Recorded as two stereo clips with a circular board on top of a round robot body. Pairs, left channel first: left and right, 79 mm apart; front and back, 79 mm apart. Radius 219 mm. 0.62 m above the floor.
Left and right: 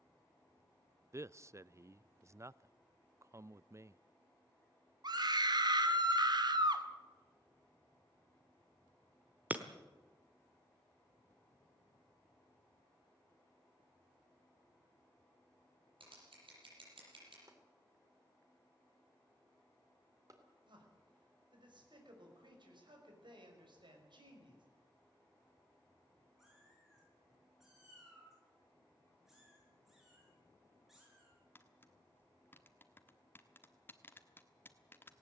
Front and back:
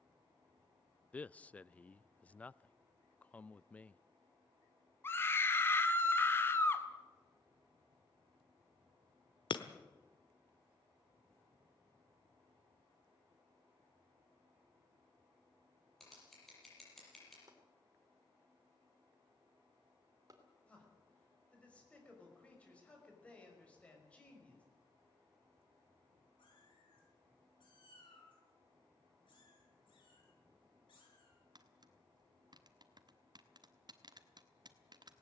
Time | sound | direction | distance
1.1 | a man speaking | 65° right | 0.6 m
5.0 | a scream | 60° right | 2 m
9.5 | breaking glass | 20° right | 1.0 m
16.0 | scissors | 85° right | 7 m
17.5 | chopping | 135° right | 3 m
20.7 | a man speaking | 75° right | 5.5 m
26.4 | a cat meowing | 5° right | 7 m
31.6 | tapping | 155° left | 1.4 m